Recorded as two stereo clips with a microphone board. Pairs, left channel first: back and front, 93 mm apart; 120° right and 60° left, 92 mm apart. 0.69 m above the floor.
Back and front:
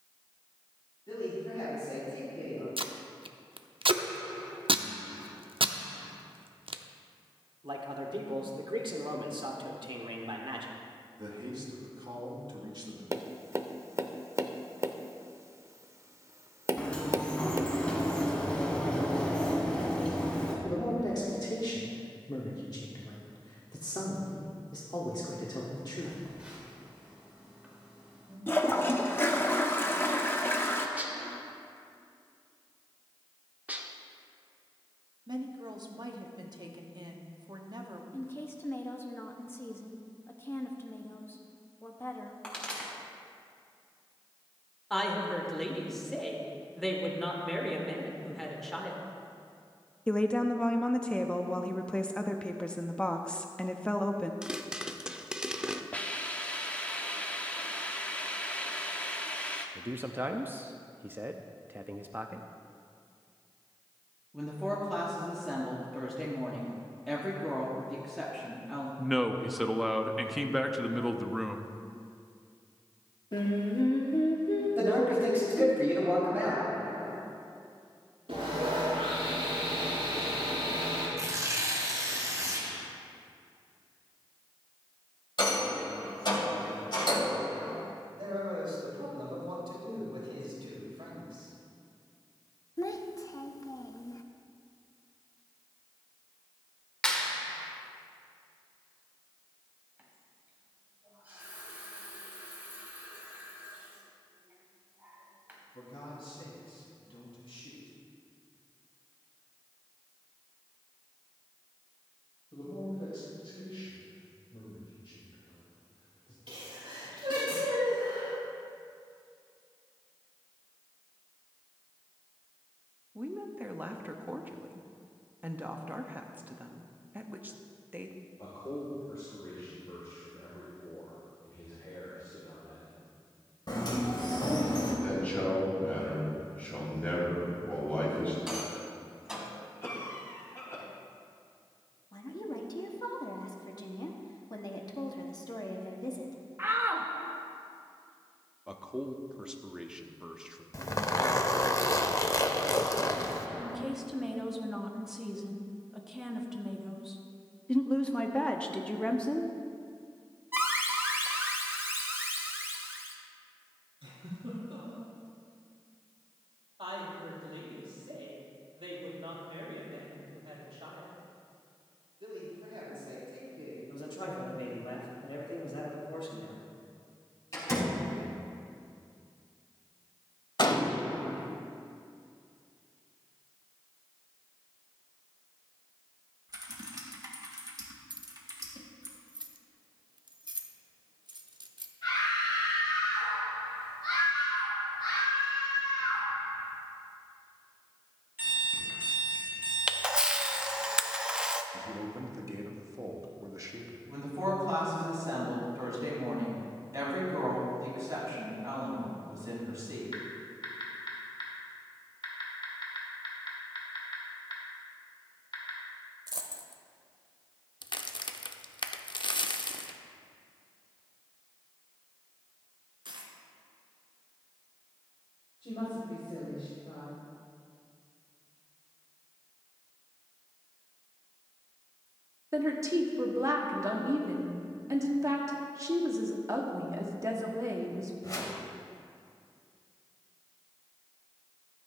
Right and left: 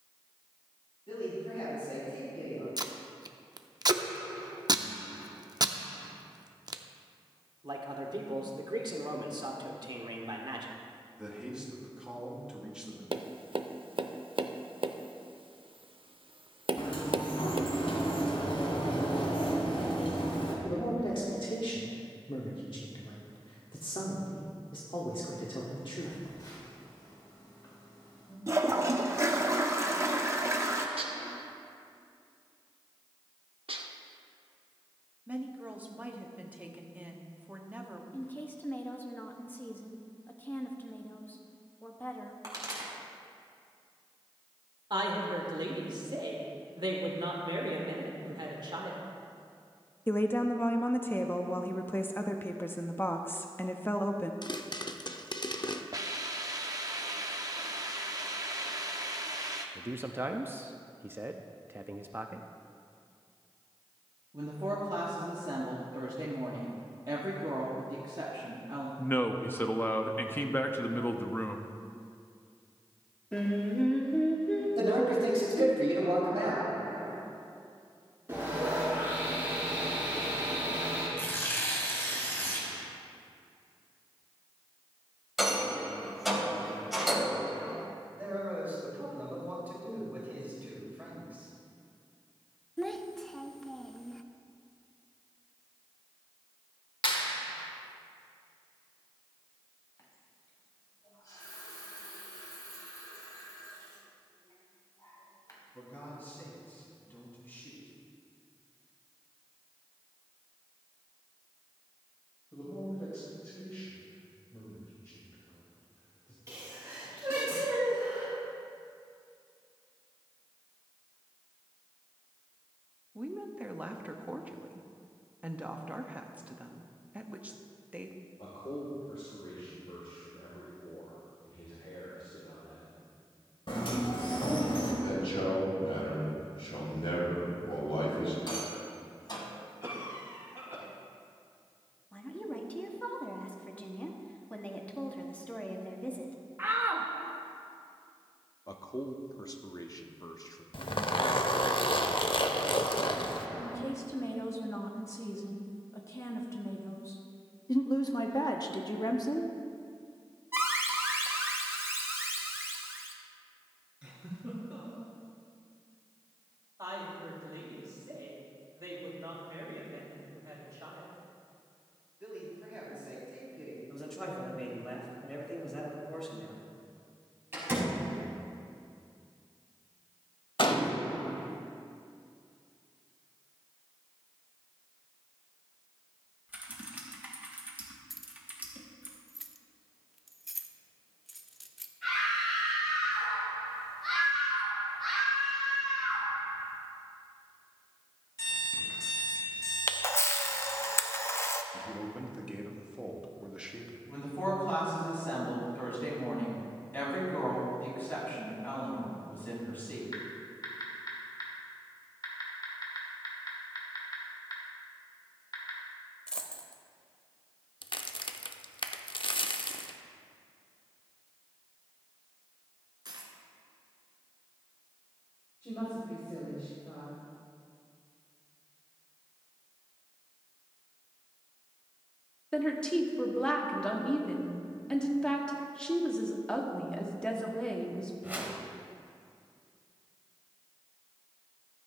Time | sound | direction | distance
1.1 | a man speaking | 135° right | 4.5 m
2.8 | tape being pulled | 15° left | 0.6 m
7.6 | a man speaking | 25° left | 1.5 m
11.2 | a man speaking | 20° right | 2.5 m
13.1 | tapping | 55° left | 0.5 m
16.8 | a sliding door | 100° right | 1.8 m
20.6 | a man speaking | 140° right | 1.2 m
26.0 | a phone buzzing | 75° right | 2.5 m
28.5 | a toilet flushing | 115° left | 0.8 m
31.0 | dishes clattering | 70° left | 0.9 m
35.3 | a woman speaking | 10° right | 1.1 m
38.1 | a woman speaking | 160° right | 0.9 m
42.4 | a pop | 105° left | 2.5 m
44.9 | a woman speaking | 95° left | 1.8 m
50.1 | a woman speaking | 120° right | 0.5 m
54.4 | a pop | 80° right | 0.6 m
55.9 | a hiss | 105° left | 0.8 m
59.8 | a man speaking | 30° left | 0.5 m
64.3 | a woman speaking | 90° left | 1.2 m
69.0 | a man speaking | 85° right | 0.7 m
73.3 | singing | 165° left | 1.3 m
74.8 | a man speaking | 70° left | 3 m
78.3 | sawing | 5° right | 4.5 m
81.2 | tearing paper | 55° right | 1.9 m
85.4 | a rattle | 150° left | 2.5 m
88.2 | a man speaking | 10° right | 3.5 m
92.8 | a child speaking | 155° left | 0.7 m
97.0 | a clap | 100° right | 1.5 m
100.0 | a running tap | 70° right | 2.5 m
105.7 | a man speaking | 170° left | 4.5 m
112.5 | a man speaking | 175° right | 3 m
116.5 | a sneeze | 5° left | 3 m
123.2 | a woman speaking | 15° left | 0.8 m
128.4 | a man speaking | 135° right | 2 m
133.7 | a sliding door | 145° right | 2 m
135.0 | a man speaking | 105° right | 3.5 m
138.5 | a rattle | 80° right | 1.7 m
139.8 | a cough | 120° left | 3.5 m
142.1 | a woman speaking | 170° left | 1.2 m
146.6 | a shout | 25° left | 0.6 m
148.7 | a man speaking | 80° right | 0.8 m
150.7 | a zipper | 130° right | 0.6 m
153.6 | a woman speaking | 80° right | 1.3 m
157.7 | a woman speaking | 105° right | 0.9 m
160.5 | an alarm | 35° left | 1.2 m
164.0 | a giggle | 20° right | 4 m
166.8 | a woman speaking | 10° left | 4 m
172.2 | a man speaking | 15° right | 4.5 m
173.9 | a man speaking | 155° left | 3 m
177.5 | a door slam | 125° left | 4 m
180.6 | a gunshot | 145° right | 1.1 m
186.5 | typing on a keyboard | 5° right | 1.5 m
188.1 | keys jangling | 30° right | 0.7 m
192.0 | a scream | 155° left | 4 m
198.4 | an alarm clock | 70° right | 4 m
199.9 | a camera shutter | 75° right | 0.5 m
201.7 | a man speaking | 10° right | 1.2 m
204.1 | a woman speaking | 50° right | 4 m
210.1 | typing on a keyboard | 160° right | 2 m
216.3 | a dropped coin | 40° right | 0.9 m
217.8 | a crack | 150° right | 0.6 m
223.1 | a dropped coin | 20° left | 1.4 m
225.6 | a woman speaking | 175° right | 3.5 m
232.5 | a woman speaking | 40° right | 1.3 m
238.2 | a whoosh | 130° left | 1.4 m